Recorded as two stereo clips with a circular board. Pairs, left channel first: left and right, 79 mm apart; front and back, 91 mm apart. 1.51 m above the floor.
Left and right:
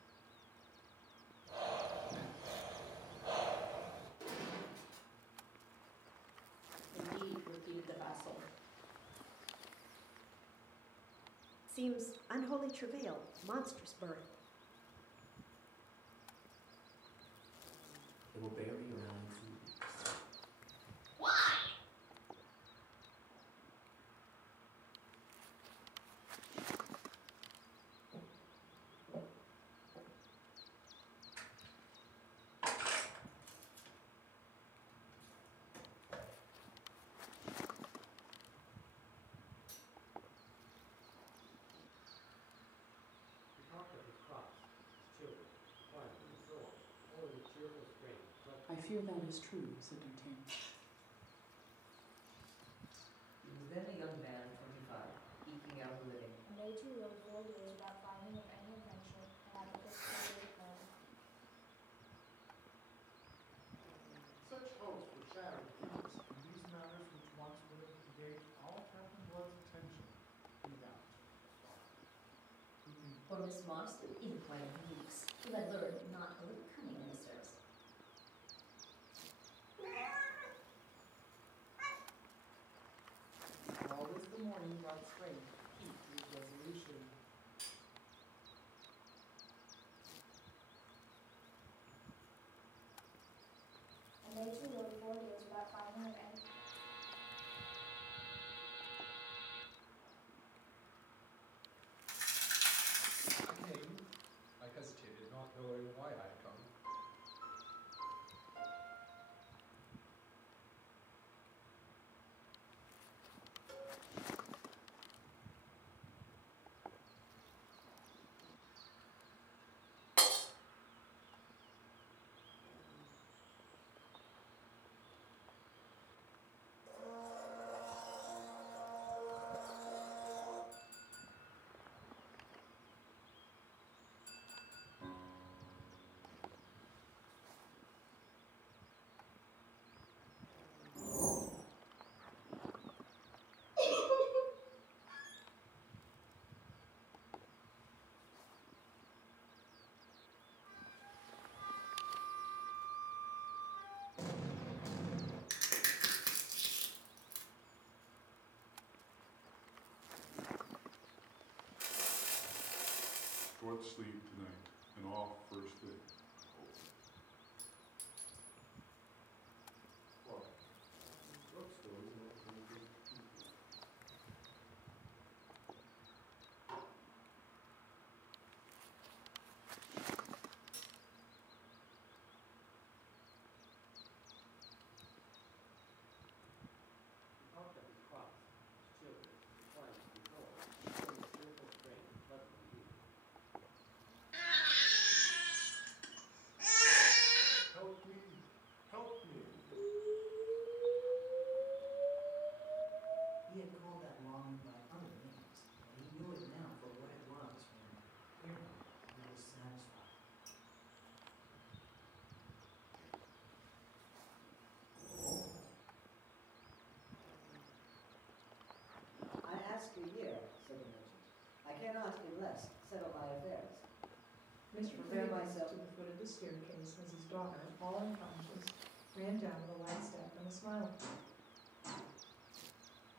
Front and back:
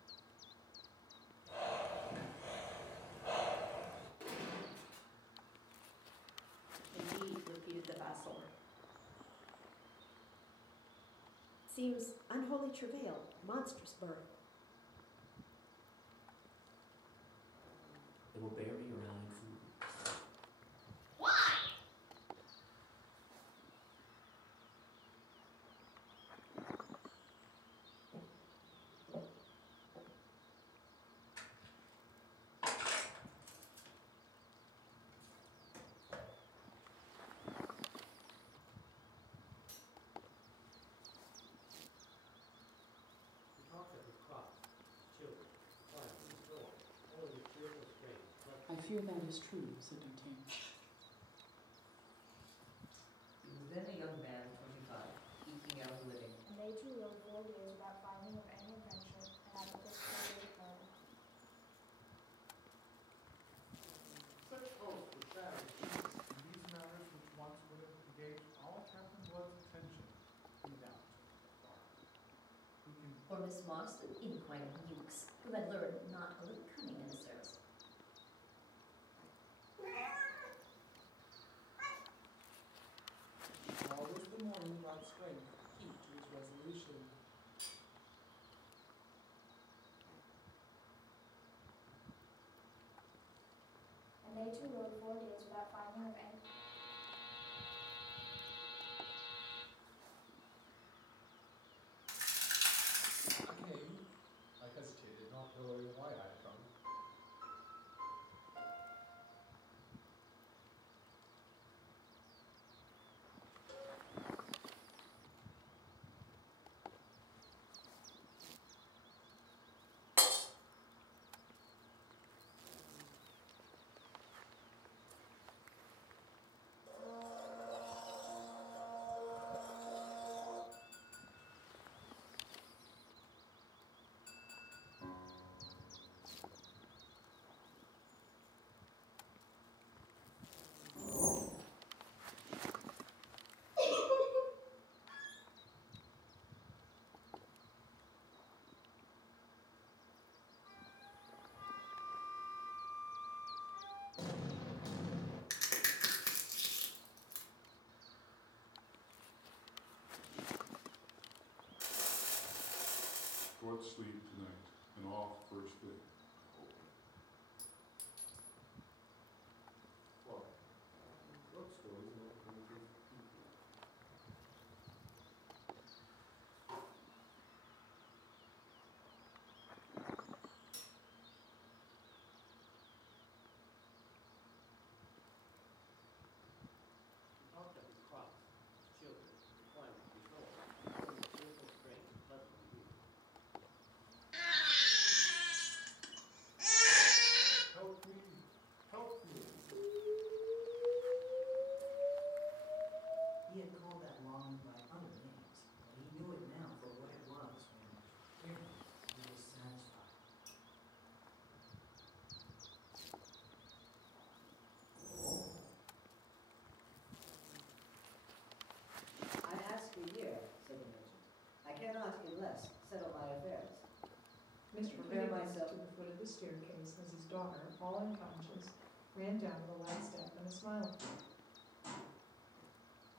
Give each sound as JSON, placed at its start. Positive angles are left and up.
{"t": 1.4, "sound": "breathing", "azimuth_deg": -60, "distance_m": 0.6}
{"t": 4.2, "sound": "a gunshot", "azimuth_deg": 70, "distance_m": 1.2}
{"t": 6.9, "sound": "a woman speaking", "azimuth_deg": 115, "distance_m": 0.8}
{"t": 11.7, "sound": "a woman speaking", "azimuth_deg": -5, "distance_m": 0.5}
{"t": 18.3, "sound": "a man speaking", "azimuth_deg": -30, "distance_m": 1.0}
{"t": 19.8, "sound": "tearing paper", "azimuth_deg": -45, "distance_m": 0.8}
{"t": 21.2, "sound": "a shout", "azimuth_deg": 100, "distance_m": 1.3}
{"t": 28.1, "sound": "footsteps", "azimuth_deg": 40, "distance_m": 1.8}
{"t": 31.4, "sound": "crushing", "azimuth_deg": -35, "distance_m": 1.3}
{"t": 33.3, "sound": "a drawer", "azimuth_deg": 135, "distance_m": 0.6}
{"t": 39.7, "sound": "cutlery clinking", "azimuth_deg": 95, "distance_m": 1.6}
{"t": 43.6, "sound": "a man speaking", "azimuth_deg": -30, "distance_m": 1.0}
{"t": 48.7, "sound": "a woman speaking", "azimuth_deg": 145, "distance_m": 0.6}
{"t": 50.5, "sound": "a splash", "azimuth_deg": 5, "distance_m": 1.2}
{"t": 53.4, "sound": "a man speaking", "azimuth_deg": 35, "distance_m": 2.0}
{"t": 56.5, "sound": "a woman speaking", "azimuth_deg": 75, "distance_m": 0.9}
{"t": 59.9, "sound": "tearing paper", "azimuth_deg": 35, "distance_m": 1.1}
{"t": 64.3, "sound": "a man speaking", "azimuth_deg": 40, "distance_m": 1.6}
{"t": 66.3, "sound": "a man speaking", "azimuth_deg": 65, "distance_m": 0.8}
{"t": 73.3, "sound": "a woman speaking", "azimuth_deg": 95, "distance_m": 1.8}
{"t": 79.8, "sound": "a cat meowing", "azimuth_deg": 5, "distance_m": 1.3}
{"t": 83.8, "sound": "a woman speaking", "azimuth_deg": -165, "distance_m": 0.7}
{"t": 87.6, "sound": "cutlery clinking", "azimuth_deg": 10, "distance_m": 1.5}
{"t": 94.2, "sound": "a woman speaking", "azimuth_deg": 45, "distance_m": 1.7}
{"t": 96.4, "sound": "a buzzer", "azimuth_deg": 35, "distance_m": 0.8}
{"t": 102.1, "sound": "a crack", "azimuth_deg": 125, "distance_m": 1.1}
{"t": 103.4, "sound": "a man speaking", "azimuth_deg": -175, "distance_m": 0.8}
{"t": 106.8, "sound": "a piano", "azimuth_deg": 120, "distance_m": 1.0}
{"t": 113.7, "sound": "a cowbell", "azimuth_deg": 0, "distance_m": 0.7}
{"t": 120.2, "sound": "breaking glass", "azimuth_deg": 140, "distance_m": 0.6}
{"t": 126.9, "sound": "a blender", "azimuth_deg": 30, "distance_m": 0.8}
{"t": 130.7, "sound": "a clink", "azimuth_deg": 75, "distance_m": 2.0}
{"t": 135.0, "sound": "a guitar", "azimuth_deg": -35, "distance_m": 0.9}
{"t": 140.9, "sound": "a whoosh", "azimuth_deg": 5, "distance_m": 1.1}
{"t": 143.8, "sound": "a giggle", "azimuth_deg": 55, "distance_m": 1.6}
{"t": 145.1, "sound": "a squeak", "azimuth_deg": 95, "distance_m": 1.9}
{"t": 150.7, "sound": "a flute", "azimuth_deg": 60, "distance_m": 0.8}
{"t": 154.2, "sound": "an explosion", "azimuth_deg": 40, "distance_m": 0.5}
{"t": 155.5, "sound": "a crack", "azimuth_deg": -55, "distance_m": 0.6}
{"t": 161.8, "sound": "frying", "azimuth_deg": -150, "distance_m": 1.2}
{"t": 163.6, "sound": "a man speaking", "azimuth_deg": 10, "distance_m": 0.8}
{"t": 167.6, "sound": "a clink", "azimuth_deg": -30, "distance_m": 1.2}
{"t": 170.2, "sound": "a man speaking", "azimuth_deg": 40, "distance_m": 2.0}
{"t": 176.7, "sound": "dishes clattering", "azimuth_deg": -165, "distance_m": 1.0}
{"t": 180.7, "sound": "cutlery clinking", "azimuth_deg": -40, "distance_m": 1.1}
{"t": 187.4, "sound": "a man speaking", "azimuth_deg": 90, "distance_m": 2.0}
{"t": 194.3, "sound": "a baby crying", "azimuth_deg": 110, "distance_m": 0.5}
{"t": 197.7, "sound": "a man speaking", "azimuth_deg": 35, "distance_m": 0.9}
{"t": 199.7, "sound": "an explosion", "azimuth_deg": -35, "distance_m": 1.1}
{"t": 203.5, "sound": "a man speaking", "azimuth_deg": 105, "distance_m": 1.2}
{"t": 210.5, "sound": "dripping", "azimuth_deg": 55, "distance_m": 2.0}
{"t": 214.9, "sound": "a whoosh", "azimuth_deg": 140, "distance_m": 1.3}
{"t": 219.4, "sound": "a man speaking", "azimuth_deg": 85, "distance_m": 2.0}
{"t": 224.7, "sound": "a woman speaking", "azimuth_deg": 40, "distance_m": 1.9}
{"t": 229.9, "sound": "footsteps", "azimuth_deg": 120, "distance_m": 1.7}